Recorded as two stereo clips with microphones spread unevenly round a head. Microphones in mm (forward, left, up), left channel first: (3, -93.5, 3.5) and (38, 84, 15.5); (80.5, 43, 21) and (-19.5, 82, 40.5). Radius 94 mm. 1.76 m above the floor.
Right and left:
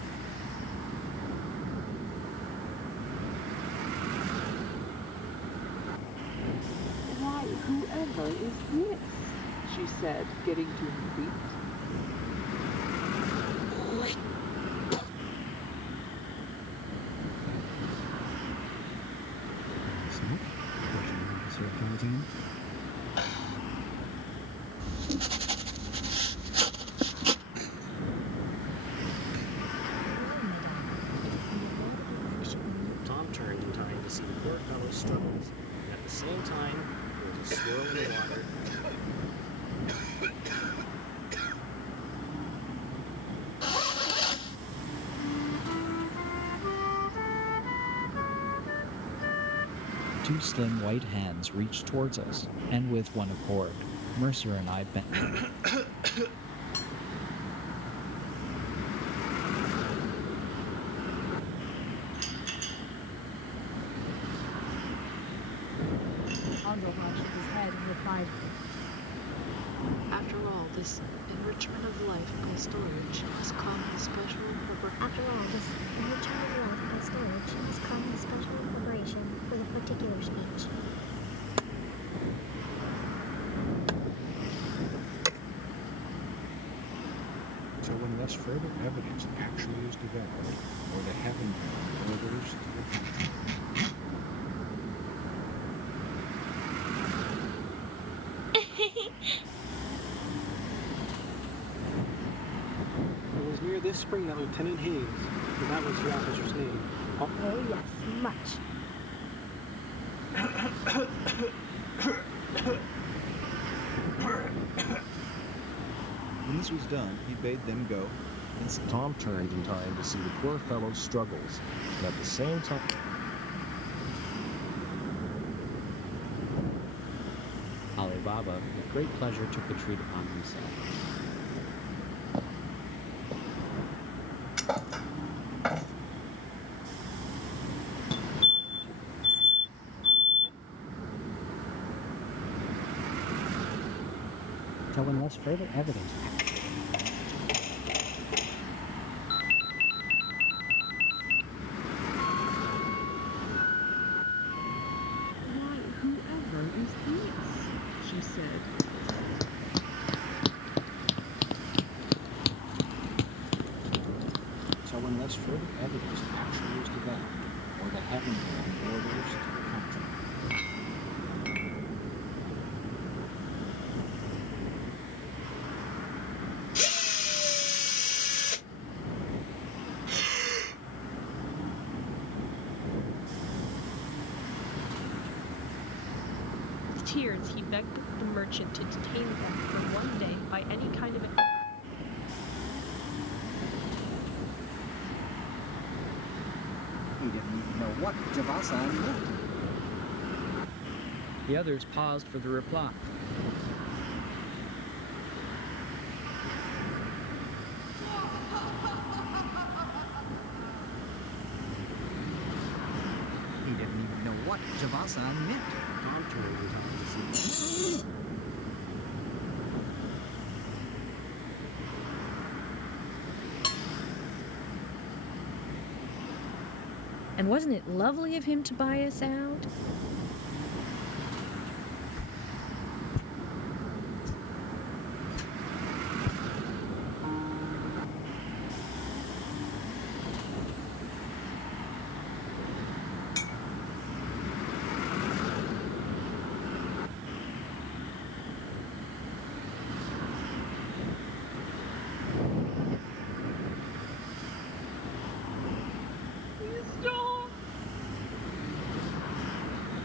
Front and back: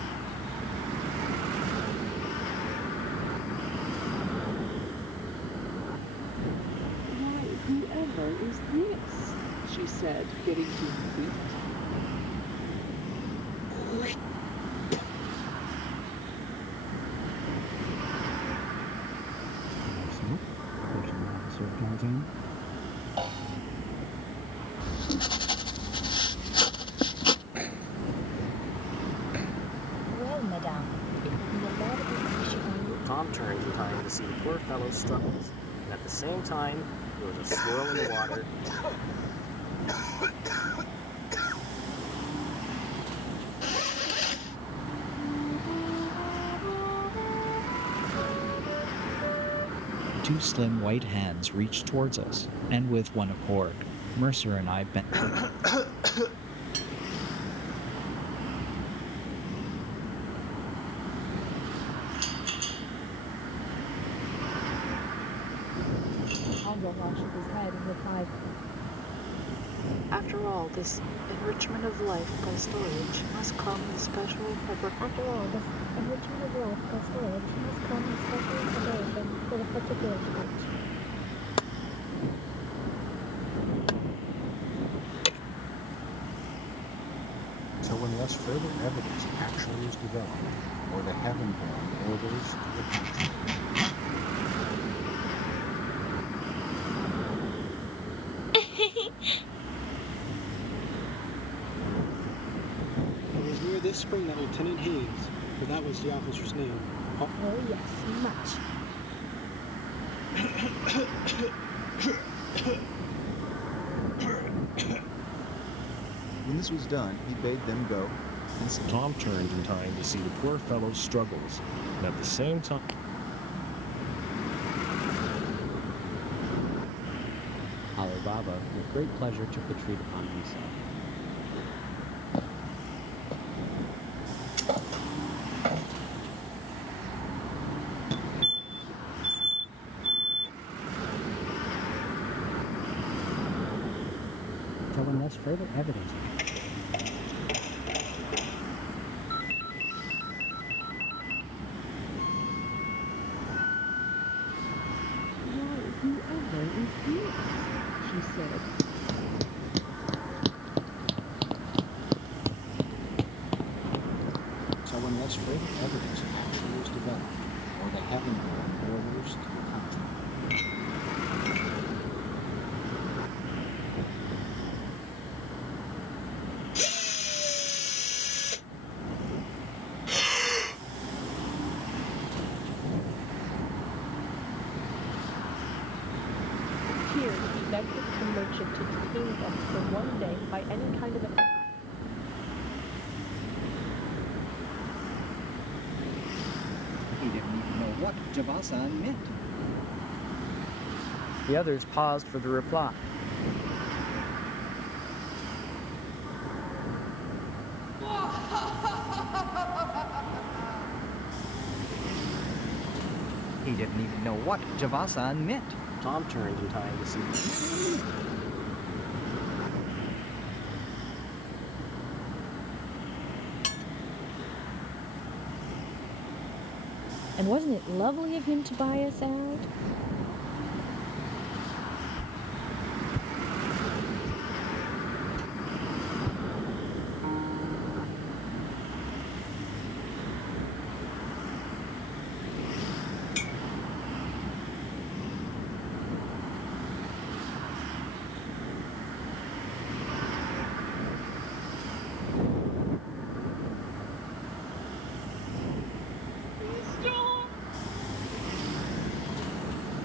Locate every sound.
7.1 s a woman speaking: 175° left
13.7 s throat clearing: 40° right
19.9 s a man speaking: 145° right
23.2 s a snare drum: 135° right
24.8 s writing: 20° left
27.5 s cutlery clinking: 85° left
30.1 s a woman speaking: 60° left
33.0 s a man speaking: 45° left
37.5 s a cough: 40° left
43.6 s a zipper: 40° right
45.2 s a flute: 90° right
50.2 s a man speaking: 140° left
55.1 s a cough: 40° left
56.7 s dishes clattering: straight behind
62.1 s a rattle: 135° left
66.6 s a woman speaking: 70° right
70.1 s a woman speaking: 95° left
75.0 s a woman speaking: 125° right
81.6 s chopping: 20° left
85.2 s hammering: 5° left
87.8 s a man speaking: 35° left
92.9 s a zipper: 80° left
98.5 s a giggle: 15° left
103.4 s a man speaking: straight ahead
107.4 s a woman speaking: 175° left
110.3 s a cough: 20° right
116.5 s a man speaking: 30° left
118.9 s a man speaking: 150° left
122.9 s breaking glass: 120° right
128.0 s a man speaking: 160° right
132.3 s footsteps: 15° left; by 134.9 s 25° left
134.6 s a thud: 165° left
138.1 s a fire alarm: 165° right
144.9 s a man speaking: 50° right
146.4 s a dropped coin: 60° right
149.3 s a ringtone: 105° right
152.2 s a flute: 40° right
155.4 s a woman speaking: 80° right
158.8 s running footsteps: straight behind; by 164.8 s 90° right
164.9 s a man speaking: 15° left
170.5 s a clink: 5° right
176.8 s a drill: 55° right
180.1 s breathing: 75° left
186.9 s a woman speaking: 120° right
191.4 s a piano: 165° right
197.2 s a man speaking: 175° right
201.5 s a man speaking: 45° left
203.0 s tearing paper: 80° right
208.0 s laughter: 70° left
213.7 s a man speaking: 55° left
216.0 s a man speaking: 70° left
217.3 s a zipper: 165° right
223.6 s dishes clattering: 35° right
227.4 s a woman speaking: 150° right
232.2 s a whoosh: 115° right
237.2 s a piano: 145° left
243.4 s a clink: 30° right
256.6 s crying: 160° left